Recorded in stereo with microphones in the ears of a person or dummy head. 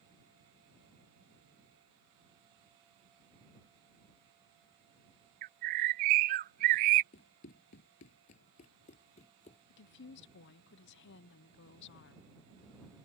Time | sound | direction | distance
5.4 | a bird | 40° right (ahead or behind) | ?
7.1 | running footsteps | 30° left (ahead or behind) | ?
9.7 | a woman speaking | 60° left (ahead or behind) | ?